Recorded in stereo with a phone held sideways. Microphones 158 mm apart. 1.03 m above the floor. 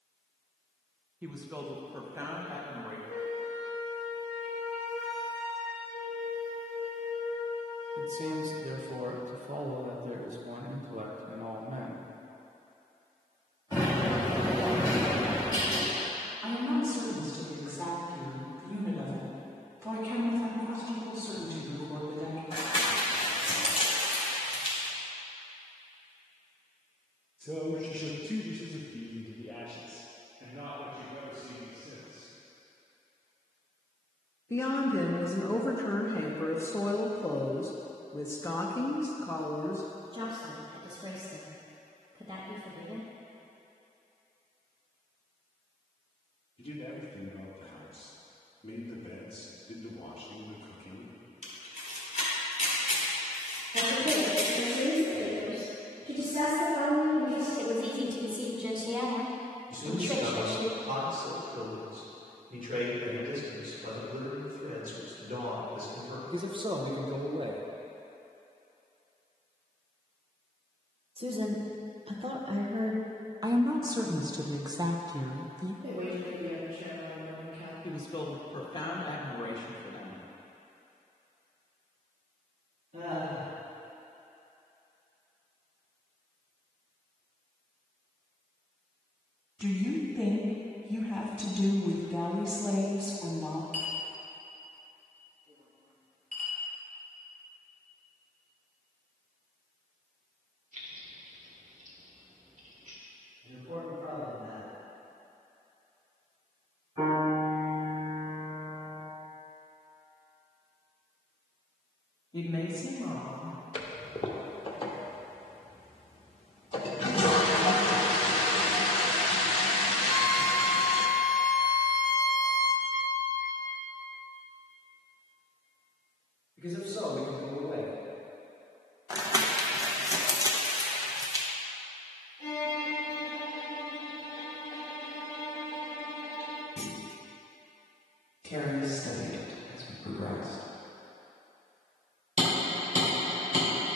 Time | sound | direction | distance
1.2 | a woman speaking | 10° right (ahead or behind) | 0.8 m
3.1 | a flute | 55° left (ahead or behind) | 1.2 m
8.0 | a man speaking | 55° right (ahead or behind) | 0.9 m
13.7 | a sliding door | 25° left (ahead or behind) | 2.5 m
16.4 | a woman speaking | 20° right (ahead or behind) | 2.5 m
22.5 | crumpling | 35° left (ahead or behind) | 2.0 m
27.4 | a man speaking | 5° left (ahead or behind) | 0.8 m
30.4 | a man speaking | 70° right (ahead or behind) | 1.7 m
34.5 | a woman speaking | 20° left (ahead or behind) | 0.7 m
40.1 | a woman speaking | 35° right (ahead or behind) | 1.0 m
46.6 | a man speaking | 40° left (ahead or behind) | 1.4 m
51.4 | a camera shutter | 50° left (ahead or behind) | 1.5 m
53.7 | a woman speaking | 65° right (ahead or behind) | 2.5 m
57.6 | a woman speaking | 10° right (ahead or behind) | 1.3 m
59.7 | a man speaking | 65° right (ahead or behind) | 2.5 m
66.3 | a man speaking | 35° right (ahead or behind) | 0.7 m
71.2 | a woman speaking | 40° right (ahead or behind) | 0.8 m
73.4 | a woman speaking | 25° right (ahead or behind) | 0.6 m
75.8 | a woman speaking | 75° right (ahead or behind) | 2 m
77.8 | a woman speaking | 30° left (ahead or behind) | 0.9 m
82.9 | laughter | 55° right (ahead or behind) | 2 m
89.6 | a woman speaking | 5° left (ahead or behind) | 1.7 m
93.7 | a clink | 60° right (ahead or behind) | 1.5 m
100.7 | keys jangling | 60° right (ahead or behind) | 1.3 m
103.4 | a man speaking | 55° right (ahead or behind) | 3 m
107.0 | a piano | 30° right (ahead or behind) | 2.5 m
112.3 | a woman speaking | 30° left (ahead or behind) | 1.9 m
113.8 | a toilet flushing | 40° left (ahead or behind) | 0.8 m
120.1 | a violin | 30° left (ahead or behind) | 0.8 m
126.6 | a man speaking | 15° left (ahead or behind) | 2 m
129.1 | crumpling | 25° right (ahead or behind) | 0.9 m
132.4 | a violin | 25° left (ahead or behind) | 1.2 m
136.8 | a clunk | 50° left (ahead or behind) | 0.6 m
138.4 | a woman speaking | 45° left (ahead or behind) | 2.0 m
142.4 | hammering | 50° right (ahead or behind) | 3 m